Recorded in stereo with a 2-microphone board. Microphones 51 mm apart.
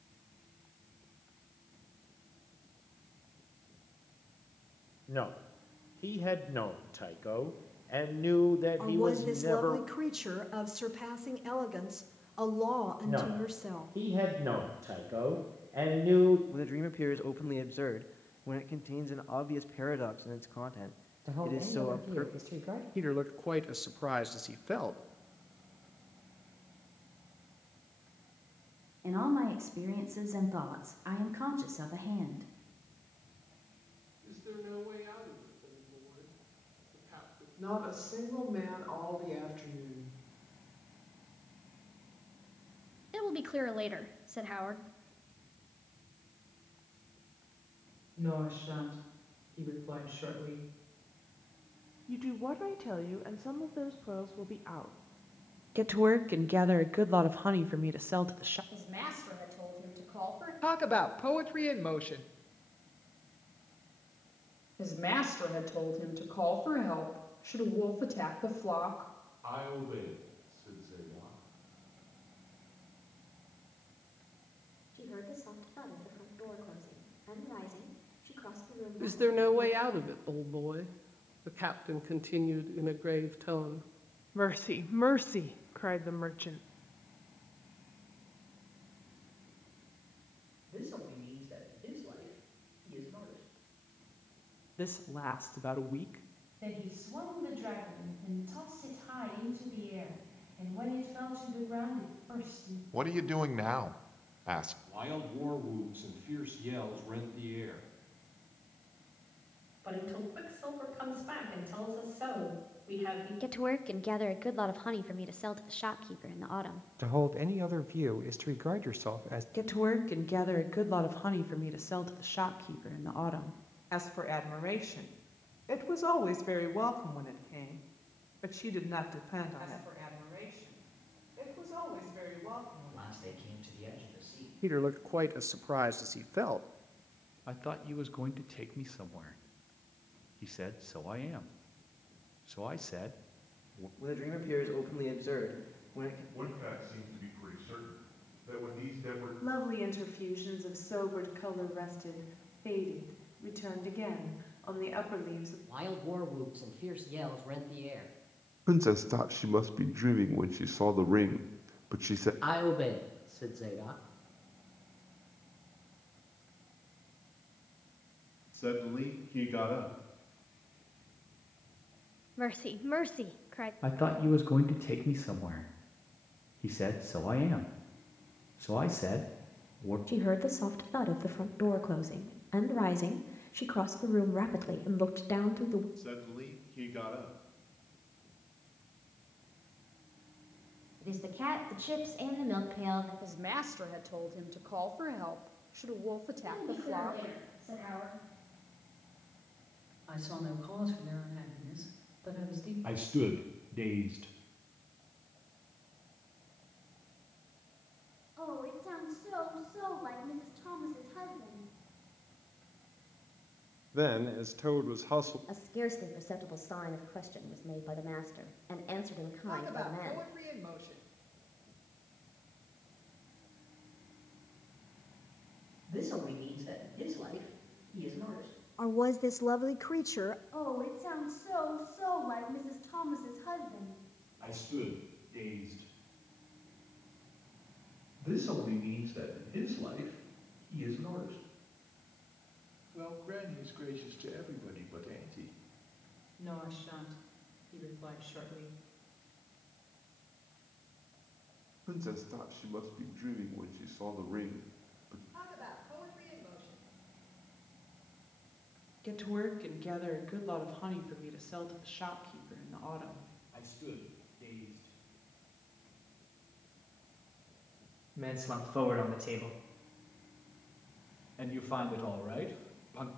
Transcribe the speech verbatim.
No, he had known Tycho and knew that or he was, was this never... lovely creature of surpassing elegance a law unto no, herself? He had known Tycho and knew... When a dream appears openly absurd, when it contains an obvious paradox in its content, the whole it is so perfect. Peter looked quite as surprised as he felt. In all my experiences and thoughts, I am conscious of a hand. Is there no way out of it, then, Lord? The path with not a single man all the afternoon. It will be clearer later, said Howard. No, I shan't, he replied shortly. You do what I tell you, and some of those pearls will be out. Get to work and gather a good lot of honey for me to sell to the shop. His master had told him to call for... Talk about poetry in motion. His master had told him to call for help should a wolf attack the flock. I obey, said Zadok. She heard the soft thud of the front door closing, and rising, she crossed the room... Is there no way out of it, old boy? The captain continued in a grave tone. Mercy, mercy, cried the merchant. This only means that in his life, he is an artist. This lasts about a week. Then he swung the dragon and tossed it high into the air, and when it fell to the ground, it burst in... What are you doing now? Asked. Wild war whoops and fierce yells rent the air. But until Quicksilver comes back and tells us so, we have... Get to work and gather a good lot of honey for me to sell to the shopkeeper in the autumn. To hold any other view is to regard yourself as... Get to work and gather a good lot of honey for me to sell to the shopkeeper in the autumn. As for admiration, it was always very welcome when it came, but she did not depend on it. As for admiration, it was always very welcome when once they came to the edge of the sea. Peter looked quite as surprised as he felt. I thought you was going to take me somewhere. He said, so I am. So I said... When a dream appears openly absurd, when it... Woodcat seemed to be pretty certain that when these Deborah... Lovely interfusions of sobered color rested, faded, returned again on the upper leaves of... Wild war whoops and fierce yells rent the air. Princess thought she must be dreaming when she saw the ring, but she said... I obey, said Zadok. Suddenly, he got up. Mercy, mercy, cried... I thought you was going to take me somewhere. He said, so I am. So I said... What? She heard the soft thud of the front door closing, and rising, she crossed the room rapidly and looked down through the... Suddenly, he got up. It is the cat, the chips, and the milk pail that his master had told him to call for help should a wolf attack the flock. Later, said Howard. I saw no cause for their unhappiness, but I was deep. I stood, dazed. Oh, it sounds so, so like Missus Thomas's husband. Then, as Toad was hustled... A scarcely perceptible sign of question was made by the master, and answered in kind by the man. Talk about poetry in motion. This only means that in his life, he is an artist. Or was this lovely creature... Oh, it sounds so, so like Missus Thomas's husband. I stood, dazed. This only means that in his life, he is an artist. Well, Granny is gracious to everybody but Auntie. No, I shan't, he replied shortly. Princess thought she must be dreaming when she saw the ring. But... Talk about poetry in motion. Get to work and gather a good lot of honey for me to sell to the shopkeeper in the autumn. I stood, dazed. The man slumped forward on the table. And you find it all right?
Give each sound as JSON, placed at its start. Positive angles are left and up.
{"t": 5.1, "sound": "a man speaking", "side_deg": 60, "distance_m": 1.0}
{"t": 8.8, "sound": "a woman speaking", "side_deg": -10, "distance_m": 1.3}
{"t": 13.1, "sound": "a man speaking", "side_deg": -75, "distance_m": 1.8}
{"t": 16.5, "sound": "a man speaking", "side_deg": 45, "distance_m": 0.6}
{"t": 21.2, "sound": "a man speaking", "side_deg": -80, "distance_m": 1.3}
{"t": 22.9, "sound": "a man speaking", "side_deg": -5, "distance_m": 0.6}
{"t": 29.0, "sound": "a woman speaking", "side_deg": -60, "distance_m": 1.6}
{"t": 34.2, "sound": "a woman speaking", "side_deg": -85, "distance_m": 4.0}
{"t": 37.6, "sound": "a woman speaking", "side_deg": -15, "distance_m": 7.0}
{"t": 43.1, "sound": "a woman speaking", "side_deg": -15, "distance_m": 0.9}
{"t": 48.2, "sound": "a woman speaking", "side_deg": -50, "distance_m": 7.0}
{"t": 52.1, "sound": "a woman speaking", "side_deg": 15, "distance_m": 0.9}
{"t": 55.8, "sound": "a woman speaking", "side_deg": -45, "distance_m": 0.8}
{"t": 58.7, "sound": "a woman speaking", "side_deg": -75, "distance_m": 3.0}
{"t": 60.6, "sound": "a woman speaking", "side_deg": 25, "distance_m": 1.0}
{"t": 64.8, "sound": "a woman speaking", "side_deg": 80, "distance_m": 3.0}
{"t": 69.4, "sound": "a man speaking", "side_deg": -80, "distance_m": 7.5}
{"t": 74.9, "sound": "a woman speaking", "side_deg": 55, "distance_m": 4.0}
{"t": 79.0, "sound": "a woman speaking", "side_deg": -45, "distance_m": 0.9}
{"t": 84.3, "sound": "a woman speaking", "side_deg": 40, "distance_m": 0.6}
{"t": 90.7, "sound": "a man speaking", "side_deg": -40, "distance_m": 8.0}
{"t": 94.8, "sound": "a woman speaking", "side_deg": 40, "distance_m": 0.8}
{"t": 96.6, "sound": "a woman speaking", "side_deg": -40, "distance_m": 8.0}
{"t": 102.9, "sound": "a man speaking", "side_deg": -20, "distance_m": 0.8}
{"t": 104.9, "sound": "a man speaking", "side_deg": -40, "distance_m": 3.5}
{"t": 109.8, "sound": "a woman speaking", "side_deg": -40, "distance_m": 8.5}
{"t": 113.4, "sound": "a woman speaking", "side_deg": 20, "distance_m": 0.9}
{"t": 117.0, "sound": "a man speaking", "side_deg": -50, "distance_m": 0.5}
{"t": 119.5, "sound": "a woman speaking", "side_deg": 55, "distance_m": 1.0}
{"t": 123.9, "sound": "a woman speaking", "side_deg": 80, "distance_m": 1.6}
{"t": 129.6, "sound": "a woman speaking", "side_deg": -75, "distance_m": 6.5}
{"t": 132.9, "sound": "a man speaking", "side_deg": -30, "distance_m": 6.5}
{"t": 134.6, "sound": "a man speaking", "side_deg": -65, "distance_m": 0.6}
{"t": 137.5, "sound": "a man speaking", "side_deg": 10, "distance_m": 1.0}
{"t": 144.0, "sound": "a man speaking", "side_deg": 60, "distance_m": 2.5}
{"t": 146.3, "sound": "a man speaking", "side_deg": -70, "distance_m": 7.5}
{"t": 149.4, "sound": "a woman speaking", "side_deg": 55, "distance_m": 3.0}
{"t": 155.7, "sound": "a man speaking", "side_deg": -30, "distance_m": 1.7}
{"t": 158.7, "sound": "a man speaking", "side_deg": -65, "distance_m": 0.8}
{"t": 162.4, "sound": "a man speaking", "side_deg": 5, "distance_m": 1.4}
{"t": 168.5, "sound": "a man speaking", "side_deg": 50, "distance_m": 2.5}
{"t": 172.4, "sound": "a woman speaking", "side_deg": 25, "distance_m": 0.6}
{"t": 173.8, "sound": "a man speaking", "side_deg": 50, "distance_m": 1.2}
{"t": 180.1, "sound": "a woman speaking", "side_deg": 55, "distance_m": 1.4}
{"t": 186.0, "sound": "a man speaking", "side_deg": 10, "distance_m": 2.5}
{"t": 191.0, "sound": "a woman speaking", "side_deg": -45, "distance_m": 2.5}
{"t": 193.2, "sound": "a woman speaking", "side_deg": -80, "distance_m": 1.1}
{"t": 196.4, "sound": "a woman speaking", "side_deg": -70, "distance_m": 4.0}
{"t": 200.1, "sound": "a woman speaking", "side_deg": -25, "distance_m": 6.0}
{"t": 202.8, "sound": "a man speaking", "side_deg": -30, "distance_m": 1.2}
{"t": 208.4, "sound": "a woman speaking", "side_deg": -10, "distance_m": 4.5}
{"t": 213.9, "sound": "a man speaking", "side_deg": -60, "distance_m": 0.7}
{"t": 215.5, "sound": "a woman speaking", "side_deg": 55, "distance_m": 1.7}
{"t": 219.5, "sound": "a woman speaking", "side_deg": -70, "distance_m": 1.9}
{"t": 225.9, "sound": "a man speaking", "side_deg": -75, "distance_m": 9.0}
{"t": 228.8, "sound": "a woman speaking", "side_deg": 85, "distance_m": 0.6}
{"t": 230.5, "sound": "a woman speaking", "side_deg": 60, "distance_m": 3.0}
{"t": 234.4, "sound": "a man speaking", "side_deg": -75, "distance_m": 9.0}
{"t": 238.2, "sound": "a man speaking", "side_deg": -60, "distance_m": 8.0}
{"t": 242.9, "sound": "a man speaking", "side_deg": -30, "distance_m": 3.0}
{"t": 246.4, "sound": "a woman speaking", "side_deg": 5, "distance_m": 4.0}
{"t": 251.9, "sound": "a man speaking", "side_deg": -80, "distance_m": 2.0}
{"t": 255.3, "sound": "a woman speaking", "side_deg": -35, "distance_m": 7.0}
{"t": 259.0, "sound": "a woman speaking", "side_deg": 15, "distance_m": 2.5}
{"t": 263.5, "sound": "a man speaking", "side_deg": 65, "distance_m": 4.0}
{"t": 268.2, "sound": "a man speaking", "side_deg": -20, "distance_m": 2.0}
{"t": 271.4, "sound": "a man speaking", "side_deg": 30, "distance_m": 2.5}